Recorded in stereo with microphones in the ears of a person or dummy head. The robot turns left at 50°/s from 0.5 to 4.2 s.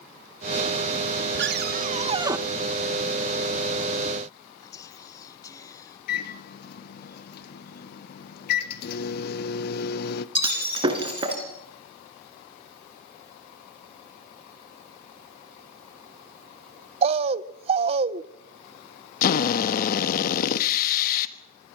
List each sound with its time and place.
1.4 s a cupboard door: 115° right, 1.2 m; by 2.4 s 165° right, 1.2 m
4.6 s whispering: 15° left (ahead or behind), 2.5 m
6.1 s a microwave: 55° left (ahead or behind), 1.1 m
10.3 s breaking glass: 25° right (ahead or behind), 3 m
17.0 s a bird: 35° right (ahead or behind), 0.8 m
19.2 s a drill: 55° left (ahead or behind), 1.2 m